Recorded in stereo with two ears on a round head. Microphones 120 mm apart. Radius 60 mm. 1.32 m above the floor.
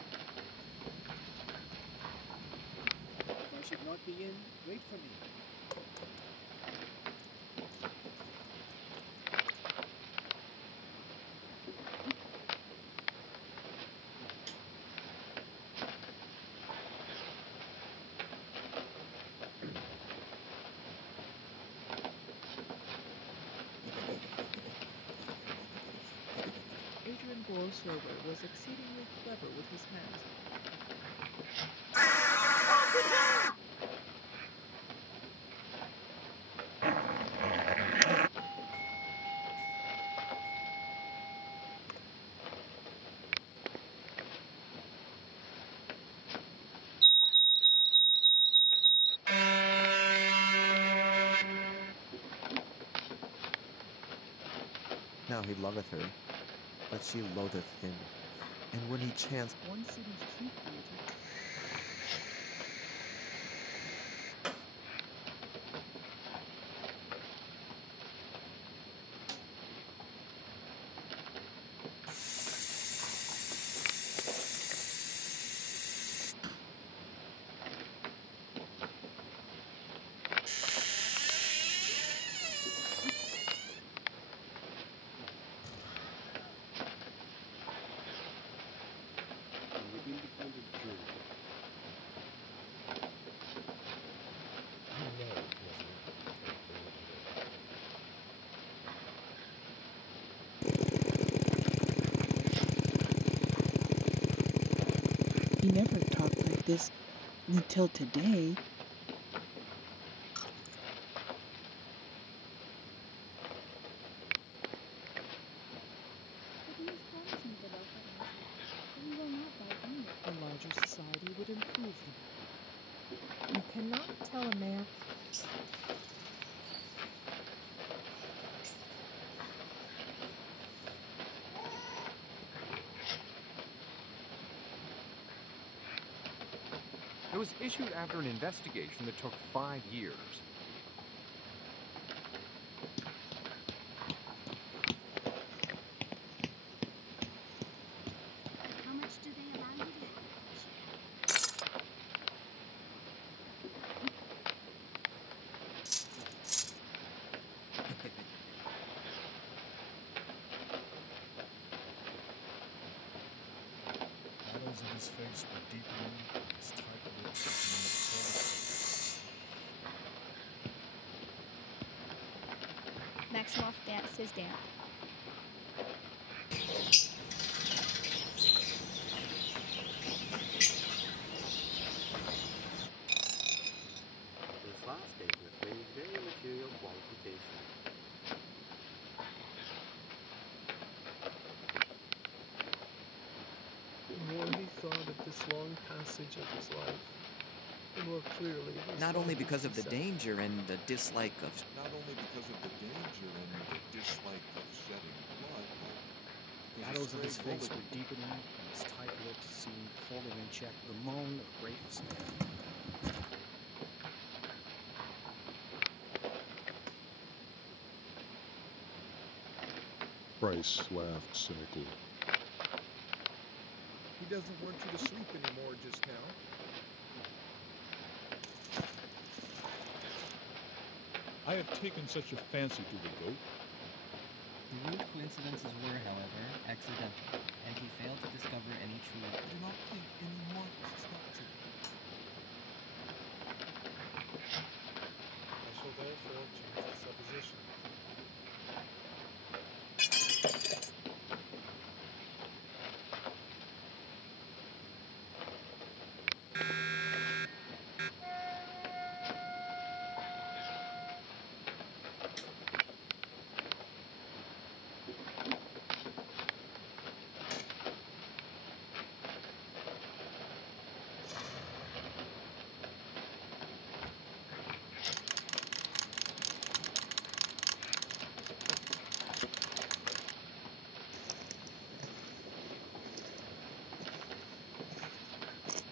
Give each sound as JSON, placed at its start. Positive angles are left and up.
{"t": 0.5, "sound": "a crack", "side_deg": -85}
{"t": 3.4, "sound": "a man speaking", "side_deg": 60}
{"t": 5.7, "sound": "a crack", "side_deg": 30}
{"t": 14.5, "sound": "a snare drum", "side_deg": -55}
{"t": 19.6, "sound": "a thud", "side_deg": -85}
{"t": 23.8, "sound": "writing", "side_deg": -45}
{"t": 27.1, "sound": "a woman speaking", "side_deg": 70}
{"t": 31.9, "sound": "a scream", "side_deg": 20}
{"t": 36.8, "sound": "a zipper", "side_deg": -60}
{"t": 38.4, "sound": "a doorbell", "side_deg": -20}
{"t": 41.9, "sound": "a splash", "side_deg": 75}
{"t": 47.0, "sound": "a fire alarm", "side_deg": -35}
{"t": 49.3, "sound": "a car horn", "side_deg": -70}
{"t": 55.3, "sound": "a man speaking", "side_deg": 25}
{"t": 59.6, "sound": "a woman speaking", "side_deg": -40}
{"t": 61.1, "sound": "a hair dryer", "side_deg": 90}
{"t": 64.4, "sound": "a gunshot", "side_deg": -5}
{"t": 69.3, "sound": "a snare drum", "side_deg": -25}
{"t": 72.1, "sound": "a hiss", "side_deg": 80}
{"t": 76.4, "sound": "hammering", "side_deg": -30}
{"t": 80.5, "sound": "a squeak", "side_deg": -40}
{"t": 85.6, "sound": "an explosion", "side_deg": 30}
{"t": 89.8, "sound": "a man speaking", "side_deg": -15}
{"t": 94.9, "sound": "a man speaking", "side_deg": 50}
{"t": 100.6, "sound": "a drill", "side_deg": 45}
{"t": 105.6, "sound": "a woman speaking", "side_deg": -45}
{"t": 110.3, "sound": "keys jangling", "side_deg": 10}
{"t": 116.7, "sound": "a woman speaking", "side_deg": 55}
{"t": 120.2, "sound": "a woman speaking", "side_deg": 45}
{"t": 123.5, "sound": "a woman speaking", "side_deg": -20}
{"t": 125.0, "sound": "a bird", "side_deg": -65}
{"t": 131.5, "sound": "a cat meowing", "side_deg": 25}
{"t": 137.3, "sound": "a man speaking", "side_deg": -10}
{"t": 143.0, "sound": "running footsteps", "side_deg": 60}
{"t": 148.7, "sound": "a woman speaking", "side_deg": -90}
{"t": 151.3, "sound": "breaking glass", "side_deg": 0}
{"t": 155.8, "sound": "cutlery clinking", "side_deg": 0}
{"t": 157.9, "sound": "laughter", "side_deg": 70}
{"t": 164.5, "sound": "a man speaking", "side_deg": 70}
{"t": 167.3, "sound": "sawing", "side_deg": 60}
{"t": 170.7, "sound": "footsteps", "side_deg": -45}
{"t": 173.3, "sound": "a woman speaking", "side_deg": 50}
{"t": 176.5, "sound": "a bird", "side_deg": 55}
{"t": 183.1, "sound": "a dropped coin", "side_deg": -35}
{"t": 184.6, "sound": "a man speaking", "side_deg": -10}
{"t": 194.1, "sound": "a woman speaking", "side_deg": 5}
{"t": 199.0, "sound": "a man speaking", "side_deg": 65}
{"t": 201.7, "sound": "a man speaking", "side_deg": -45}
{"t": 206.8, "sound": "a man speaking", "side_deg": 5}
{"t": 211.7, "sound": "a cupboard door", "side_deg": -20}
{"t": 216.9, "sound": "tapping", "side_deg": -65}
{"t": 220.4, "sound": "a man speaking", "side_deg": 35}
{"t": 224.2, "sound": "a man speaking", "side_deg": -80}
{"t": 228.4, "sound": "a drawer", "side_deg": -50}
{"t": 231.4, "sound": "a man speaking", "side_deg": 45}
{"t": 234.7, "sound": "a man speaking", "side_deg": -60}
{"t": 239.4, "sound": "a woman speaking", "side_deg": 45}
{"t": 241.8, "sound": "a snare drum", "side_deg": 20}
{"t": 245.6, "sound": "a man speaking", "side_deg": -55}
{"t": 250.0, "sound": "breaking glass", "side_deg": 65}
{"t": 256.6, "sound": "a siren", "side_deg": -80}
{"t": 258.2, "sound": "a flute", "side_deg": -10}
{"t": 262.4, "sound": "a snare drum", "side_deg": 5}
{"t": 267.5, "sound": "a gunshot", "side_deg": 85}
{"t": 271.2, "sound": "an explosion", "side_deg": 0}
{"t": 274.0, "sound": "ticking", "side_deg": -50}
{"t": 279.3, "sound": "a thud", "side_deg": 50}
{"t": 281.1, "sound": "footsteps", "side_deg": -55}